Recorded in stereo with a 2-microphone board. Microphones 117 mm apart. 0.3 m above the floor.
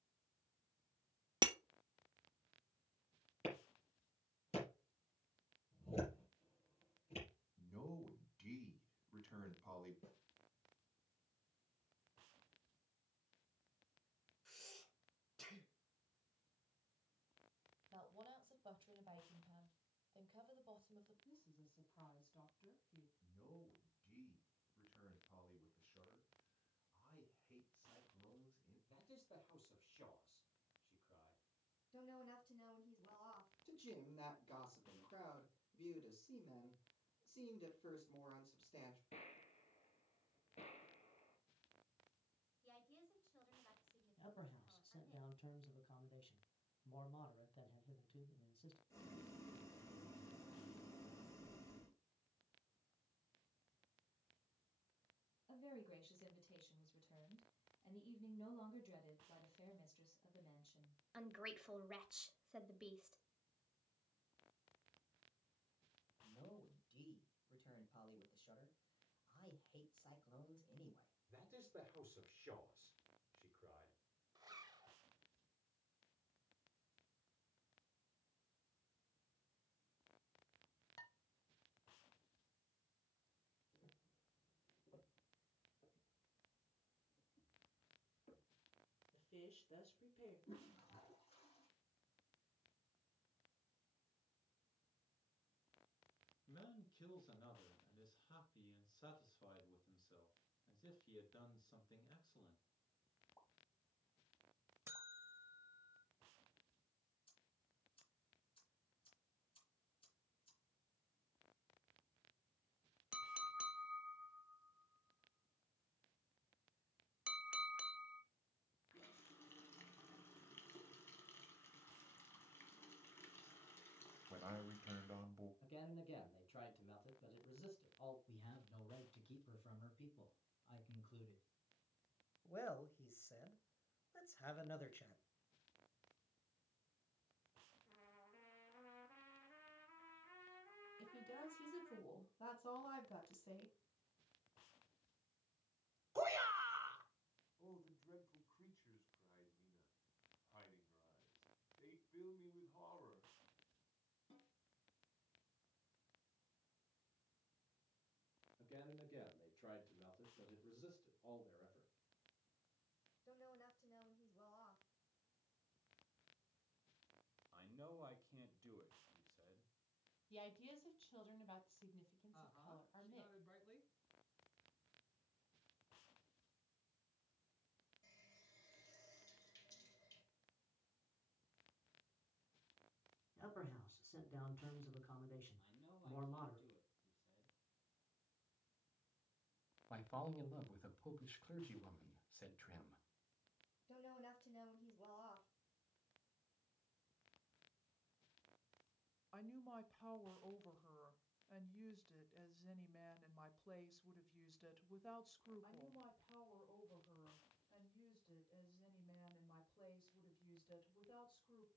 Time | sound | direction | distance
1.4 | breaking glass | 40° right (ahead or behind) | 0.6 m
3.4 | a clap | 65° left (ahead or behind) | 4 m
7.6 | a man speaking | centre (ahead or behind) | 3 m
10.0 | a snare drum | 80° left | 3 m
14.4 | breathing | centre (ahead or behind) | 2 m
17.9 | a woman speaking | 45° right (ahead or behind) | 1.5 m
21.2 | a woman speaking | 50° left (ahead or behind) | 5.5 m
23.2 | a man speaking | 15° left (ahead or behind) | 3.5 m
28.9 | a man speaking | 60° left (ahead or behind) | 5.5 m
31.9 | a woman speaking | 45° left (ahead or behind) | 5.5 m
33.6 | a man speaking | 55° left (ahead or behind) | 5.5 m
39.1 | a gunshot | 75° left (ahead or behind) | 1.3 m
42.6 | a woman speaking | 20° left (ahead or behind) | 4 m
44.2 | a man speaking | 55° left (ahead or behind) | 1.6 m
48.9 | boiling | 25° left (ahead or behind) | 1.7 m
55.5 | a woman speaking | 55° left (ahead or behind) | 5 m
61.1 | a woman speaking | 5° right (ahead or behind) | 1.4 m
66.2 | a man speaking | 45° left (ahead or behind) | 2 m
71.3 | a man speaking | 20° right (ahead or behind) | 4 m
74.3 | a zipper | 35° right (ahead or behind) | 0.6 m
81.0 | dishes clattering | 30° left (ahead or behind) | 1.0 m
83.7 | footsteps | 45° left (ahead or behind) | 3 m
89.1 | a woman speaking | 75° left (ahead or behind) | 4 m
90.5 | a toilet flushing | 60° left (ahead or behind) | 4.5 m
96.5 | a man speaking | 40° left (ahead or behind) | 3.5 m
103.4 | a pop | 20° left (ahead or behind) | 1.9 m
104.9 | a buzzer | 20° right (ahead or behind) | 0.8 m
107.3 | ticking | 50° left (ahead or behind) | 3 m
113.1 | a clink | 10° right (ahead or behind) | 0.5 m
118.9 | a running tap | 20° left (ahead or behind) | 1.7 m
124.3 | a man speaking | 25° right (ahead or behind) | 1.3 m
125.6 | a man speaking | 60° left (ahead or behind) | 3 m
128.3 | a man speaking | 60° left (ahead or behind) | 3 m
132.4 | a man speaking | 20° left (ahead or behind) | 1.1 m
137.9 | a trumpet | 20° left (ahead or behind) | 1.7 m
141.0 | a woman speaking | 55° left (ahead or behind) | 2 m
146.2 | a shout | 25° right (ahead or behind) | 1.3 m
147.6 | a man speaking | 30° left (ahead or behind) | 3 m
154.3 | a snare drum | 55° left (ahead or behind) | 3 m
158.6 | a man speaking | 35° left (ahead or behind) | 4.5 m
163.2 | a woman speaking | 30° left (ahead or behind) | 1.4 m
167.5 | a man speaking | 30° right (ahead or behind) | 1.1 m
170.3 | a woman speaking | 55° left (ahead or behind) | 2 m
172.3 | a woman speaking | 10° left (ahead or behind) | 3.5 m
178.0 | a running tap | 30° left (ahead or behind) | 4.5 m
183.4 | a man speaking | 20° left (ahead or behind) | 3 m
185.6 | a man speaking | 70° left (ahead or behind) | 4.5 m
189.9 | a man speaking | 15° left (ahead or behind) | 1.5 m
193.9 | a woman speaking | 60° left (ahead or behind) | 5.5 m
199.3 | a woman speaking | centre (ahead or behind) | 1.0 m
205.6 | a woman speaking | 45° left (ahead or behind) | 5.5 m